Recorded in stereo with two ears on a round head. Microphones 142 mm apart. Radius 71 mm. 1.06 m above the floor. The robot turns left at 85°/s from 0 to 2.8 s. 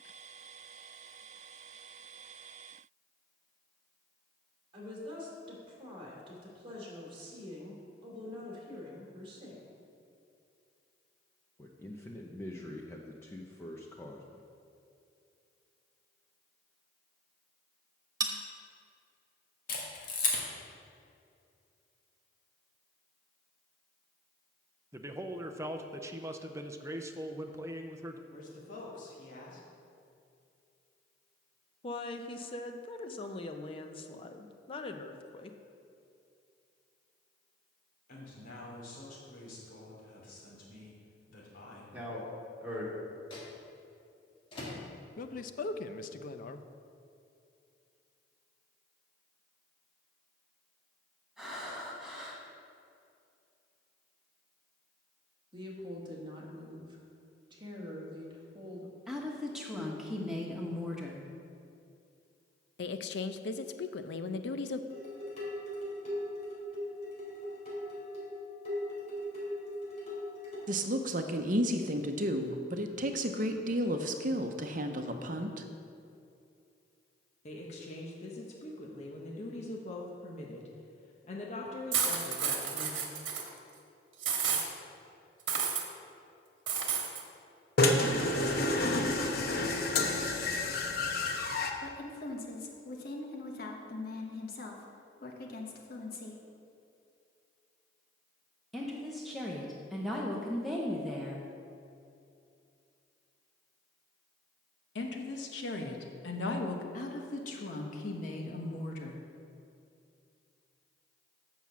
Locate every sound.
4.7 s a woman speaking: 30° right (ahead or behind), 2.5 m
11.6 s a man speaking: 15° left (ahead or behind), 0.6 m
18.2 s a bell: 20° right (ahead or behind), 0.9 m
19.7 s a camera shutter: 55° left (ahead or behind), 1.9 m
24.9 s a man speaking: 15° right (ahead or behind), 0.6 m
28.3 s a man speaking: 50° left (ahead or behind), 2 m
31.8 s a woman speaking: 30° left (ahead or behind), 0.6 m
38.1 s a woman speaking: 55° left (ahead or behind), 3 m
41.9 s a man speaking: 10° right (ahead or behind), 2.5 m
43.3 s a microwave: 30° left (ahead or behind), 2.0 m
45.2 s a man speaking: 50° left (ahead or behind), 0.6 m
51.4 s breathing: 5° right (ahead or behind), 2 m
55.5 s a woman speaking: 30° right (ahead or behind), 1.7 m
59.1 s a woman speaking: 5° right (ahead or behind), 1.4 m
62.8 s a woman speaking: 70° left (ahead or behind), 0.6 m
64.9 s dishes clattering: 40° left (ahead or behind), 3 m
70.7 s a woman speaking: 50° right (ahead or behind), 0.7 m
77.5 s a woman speaking: 40° left (ahead or behind), 1.1 m
81.9 s cutlery clinking: 75° right (ahead or behind), 1.2 m
87.8 s a drill: 60° left (ahead or behind), 0.9 m
91.8 s a woman speaking: 60° left (ahead or behind), 1.4 m
98.7 s a woman speaking: centre (ahead or behind), 0.9 m
105.0 s a woman speaking: 70° left (ahead or behind), 1.2 m
106.9 s a woman speaking: 45° left (ahead or behind), 1.3 m